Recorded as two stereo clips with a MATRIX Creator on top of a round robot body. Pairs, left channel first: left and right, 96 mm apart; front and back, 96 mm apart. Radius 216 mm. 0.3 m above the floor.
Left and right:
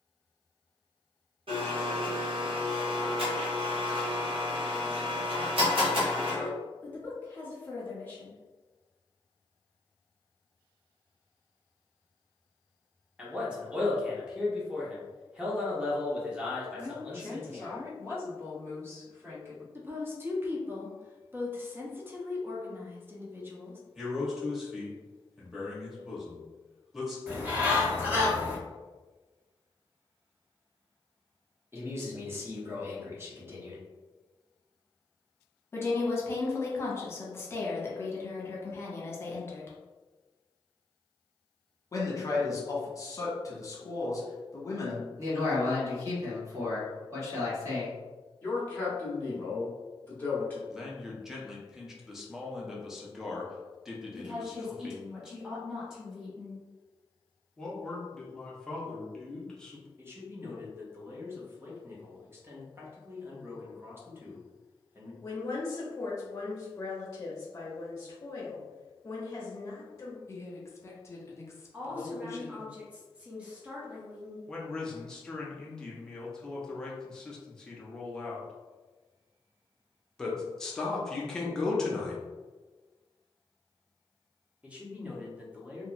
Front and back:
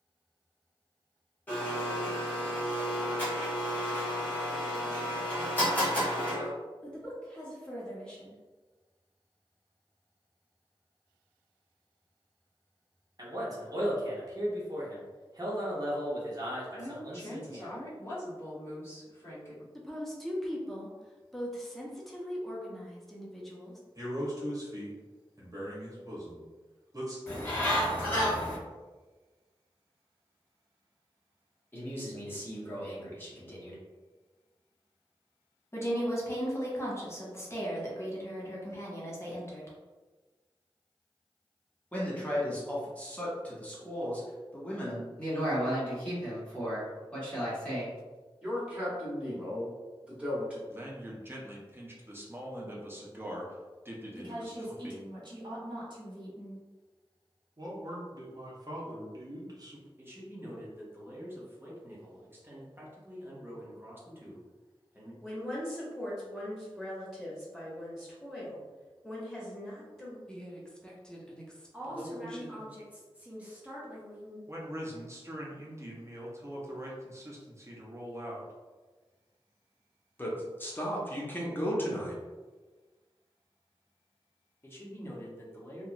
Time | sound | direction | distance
1.5 | a blender | 75° right | 1.1 m
6.8 | a woman speaking | 65° left | 1.4 m
13.2 | a man speaking | 165° right | 1.2 m
16.8 | a woman speaking | 45° right | 1.7 m
19.8 | a woman speaking | 85° right | 0.9 m
23.9 | a man speaking | 175° right | 1.6 m
27.3 | a bird | 50° right | 1.4 m
31.7 | a man speaking | 50° right | 1.2 m
35.7 | a woman speaking | 45° left | 1.1 m
41.9 | a man speaking | 65° left | 1.2 m
45.2 | a man speaking | 70° right | 1.7 m
48.4 | a man speaking | 125° left | 1.5 m
50.7 | a man speaking | 170° right | 0.9 m
54.1 | a woman speaking | 170° right | 1.5 m
57.6 | a man speaking | 170° left | 1.0 m
60.0 | a man speaking | 135° right | 1.2 m
65.2 | a woman speaking | 95° left | 1.1 m
70.3 | a woman speaking | 75° left | 0.9 m
71.7 | a woman speaking | 140° right | 1.2 m
74.5 | a man speaking | 165° left | 0.9 m
80.2 | a man speaking | 20° left | 1.0 m
84.6 | a man speaking | 30° right | 1.0 m